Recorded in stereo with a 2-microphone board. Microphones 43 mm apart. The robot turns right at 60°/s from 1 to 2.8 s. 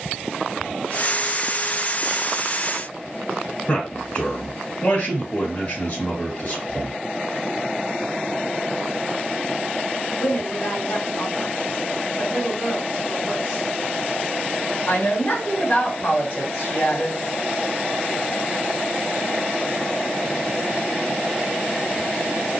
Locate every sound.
3.7 s a man speaking: 40° left (ahead or behind), 1.9 m
10.2 s a woman speaking: 60° left (ahead or behind), 2 m
14.9 s a woman speaking: 55° left (ahead or behind), 1.9 m